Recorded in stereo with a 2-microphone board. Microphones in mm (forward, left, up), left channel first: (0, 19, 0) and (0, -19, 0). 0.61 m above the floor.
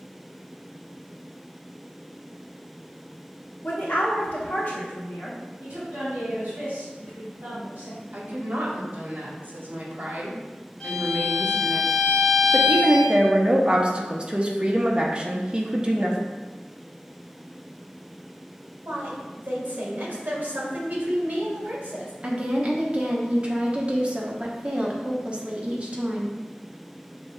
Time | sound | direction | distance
3.6 | a woman speaking | 50° left (ahead or behind) | 1.4 m
5.6 | a woman speaking | 60° right (ahead or behind) | 1.7 m
8.1 | a woman speaking | 55° right (ahead or behind) | 1.1 m
10.8 | a violin | 20° left (ahead or behind) | 1.4 m
12.5 | a woman speaking | 30° right (ahead or behind) | 0.6 m
18.9 | a woman speaking | 55° right (ahead or behind) | 1.9 m
22.2 | a woman speaking | 35° right (ahead or behind) | 0.9 m